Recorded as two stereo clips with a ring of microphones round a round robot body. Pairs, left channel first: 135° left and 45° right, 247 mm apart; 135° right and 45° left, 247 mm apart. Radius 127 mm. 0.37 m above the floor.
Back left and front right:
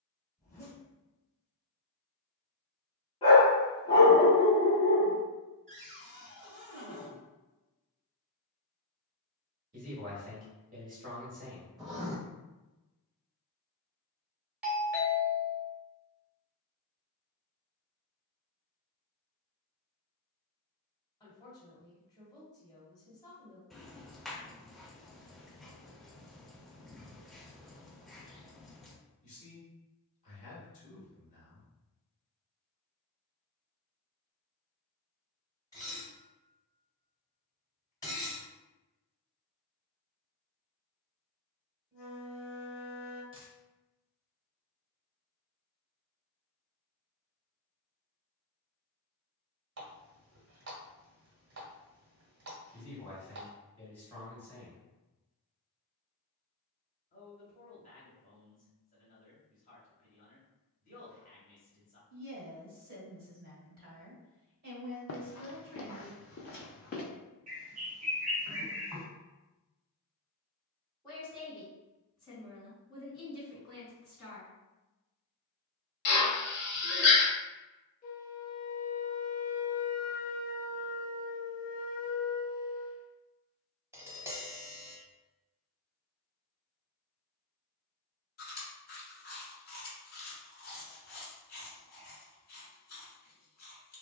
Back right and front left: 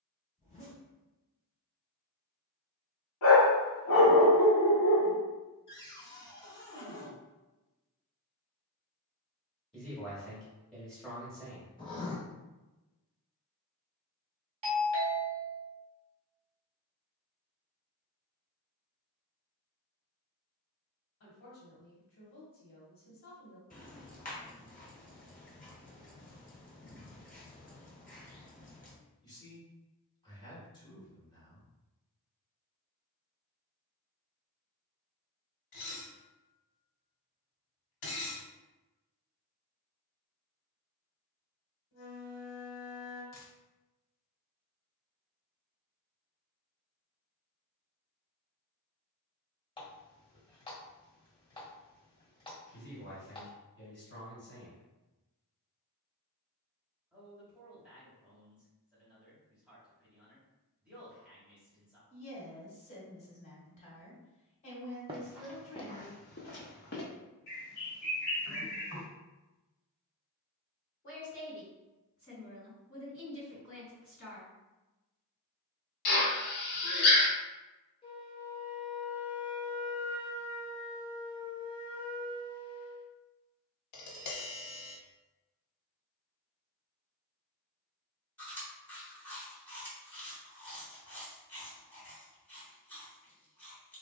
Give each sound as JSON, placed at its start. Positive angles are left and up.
{"t": 0.4, "sound": "a zipper", "azimuth_deg": -160, "distance_m": 1.5}
{"t": 3.2, "sound": "a dog barking", "azimuth_deg": -155, "distance_m": 1.0}
{"t": 5.7, "sound": "a cupboard door", "azimuth_deg": -80, "distance_m": 1.3}
{"t": 9.7, "sound": "a man speaking", "azimuth_deg": -50, "distance_m": 1.4}
{"t": 11.8, "sound": "writing", "azimuth_deg": -135, "distance_m": 1.3}
{"t": 14.6, "sound": "a doorbell", "azimuth_deg": 30, "distance_m": 1.3}
{"t": 21.2, "sound": "a woman speaking", "azimuth_deg": -155, "distance_m": 1.6}
{"t": 23.7, "sound": "ticking", "azimuth_deg": -135, "distance_m": 0.9}
{"t": 29.2, "sound": "a man speaking", "azimuth_deg": 165, "distance_m": 1.5}
{"t": 35.7, "sound": "dishes clattering", "azimuth_deg": -150, "distance_m": 1.4}
{"t": 41.9, "sound": "a flute", "azimuth_deg": -140, "distance_m": 1.3}
{"t": 43.3, "sound": "a dropped coin", "azimuth_deg": -110, "distance_m": 0.8}
{"t": 49.8, "sound": "a running tap", "azimuth_deg": -70, "distance_m": 1.4}
{"t": 52.7, "sound": "a man speaking", "azimuth_deg": -145, "distance_m": 1.9}
{"t": 57.1, "sound": "a man speaking", "azimuth_deg": 125, "distance_m": 1.5}
{"t": 62.1, "sound": "a woman speaking", "azimuth_deg": -85, "distance_m": 1.4}
{"t": 65.1, "sound": "running footsteps", "azimuth_deg": 110, "distance_m": 0.6}
{"t": 67.5, "sound": "a bird", "azimuth_deg": -95, "distance_m": 1.3}
{"t": 71.0, "sound": "a woman speaking", "azimuth_deg": -140, "distance_m": 1.9}
{"t": 76.0, "sound": "a drill", "azimuth_deg": 180, "distance_m": 1.0}
{"t": 78.0, "sound": "a flute", "azimuth_deg": 170, "distance_m": 0.8}
{"t": 83.9, "sound": "tapping", "azimuth_deg": -125, "distance_m": 0.7}
{"t": 88.4, "sound": "chewing", "azimuth_deg": 145, "distance_m": 1.2}